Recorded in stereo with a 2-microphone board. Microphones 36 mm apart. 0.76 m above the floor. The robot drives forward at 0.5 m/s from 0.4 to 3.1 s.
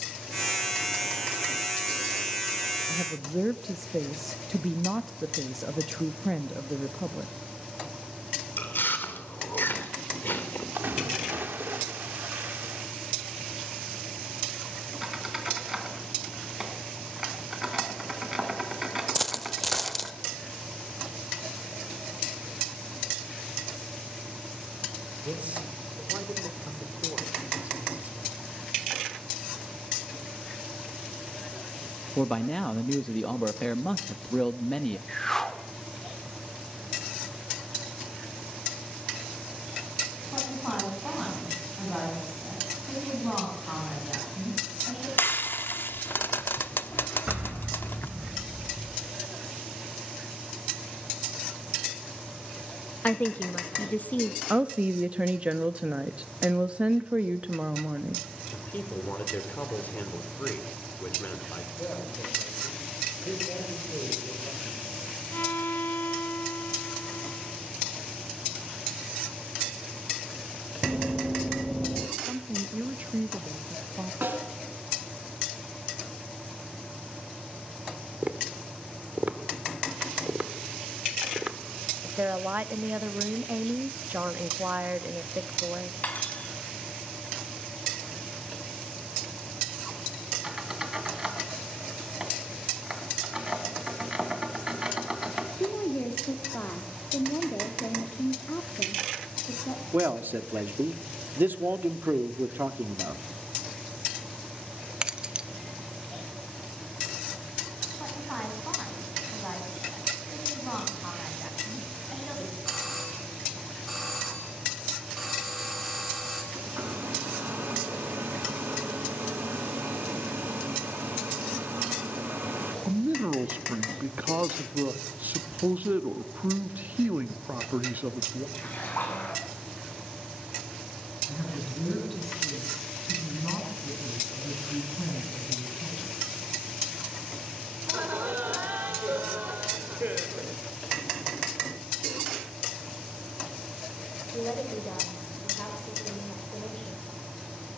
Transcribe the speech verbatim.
I have observed his face to be not the face of a true friend of the Republic. Yes, but why didn't it come before? For by now, the news of the Auber affair must have thrilled many. What you find fun about it, this is wrong, Comrade Jackson. I think you must be deceived. I'll see the Attorney General tonight, and will send for you tomorrow morning. People wanted their troubles handled free, which meant like something irretrievable has fallen. Is there a light in the other room, Amy? John inquired in a thick voice. Then one day during the king's absence. Well, said Fledgeby, this won't improve we're talking about. What you find fun, as I suspect. This is wrong, Comrade Jackson. I shall be. A mineral spring because of the supposed or proved healing properties of its water. I have observed his face to be not the face of a true friend of the Republic. Let it be done without seeking an explanation.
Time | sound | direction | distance
2.9 | a woman speaking | centre (ahead or behind) | 0.5 m
8.6 | chewing | 70° left (ahead or behind) | 2.5 m
10.8 | a splash | 70° right (ahead or behind) | 1.8 m
15.0 | a squeak | 15° right (ahead or behind) | 3 m
19.1 | a dropped coin | 5° left (ahead or behind) | 0.6 m
25.2 | a man speaking | 45° right (ahead or behind) | 2.5 m
32.2 | a man speaking | 15° left (ahead or behind) | 0.6 m
35.1 | a whoosh | 10° left (ahead or behind) | 1.4 m
40.3 | a woman speaking | centre (ahead or behind) | 8 m
45.2 | frying | 80° left | 0.9 m
47.3 | an explosion | 45° right (ahead or behind) | 3.5 m
53.0 | a woman speaking | 50° left (ahead or behind) | 0.8 m
54.5 | a woman speaking | 35° right (ahead or behind) | 0.6 m
58.4 | a man speaking | 50° left (ahead or behind) | 2 m
61.8 | a man speaking | 50° left (ahead or behind) | 4 m
65.3 | a violin | 75° left (ahead or behind) | 2 m
70.8 | running footsteps | 45° right (ahead or behind) | 1.4 m
72.2 | a woman speaking | 40° right (ahead or behind) | 1.0 m
74.2 | a snare drum | 70° right (ahead or behind) | 5.5 m
78.2 | tapping | 35° right (ahead or behind) | 1.5 m
82.0 | a woman speaking | 55° right (ahead or behind) | 0.8 m
86.0 | cutlery clinking | 50° left (ahead or behind) | 3.5 m
90.4 | a squeak | 20° right (ahead or behind) | 2.5 m
95.6 | a woman speaking | 65° left (ahead or behind) | 1.6 m
99.9 | a man speaking | 60° right (ahead or behind) | 1.2 m
105.0 | keys jangling | 30° right (ahead or behind) | 0.7 m
108.0 | a woman speaking | 5° left (ahead or behind) | 7 m
112.7 | a doorbell | centre (ahead or behind) | 6 m
116.5 | a hair dryer | 85° right | 8.5 m
122.8 | a man speaking | 50° right (ahead or behind) | 1.1 m
128.6 | a splash | 65° left (ahead or behind) | 9 m
131.3 | a woman speaking | 10° left (ahead or behind) | 8.5 m
137.8 | laughter | 60° right (ahead or behind) | 3.5 m
144.3 | a woman speaking | 30° left (ahead or behind) | 3 m